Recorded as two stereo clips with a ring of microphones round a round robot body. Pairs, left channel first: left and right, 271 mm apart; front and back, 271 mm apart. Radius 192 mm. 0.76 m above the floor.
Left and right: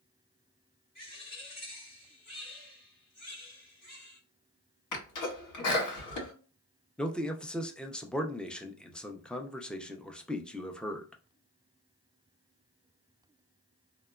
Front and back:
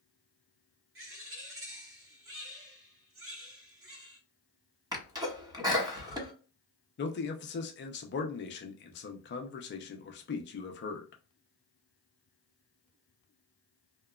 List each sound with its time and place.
0.9 s a bird: 135° left, 1.4 m
4.9 s a sneeze: 105° left, 1.5 m
7.0 s a man speaking: 5° left, 0.5 m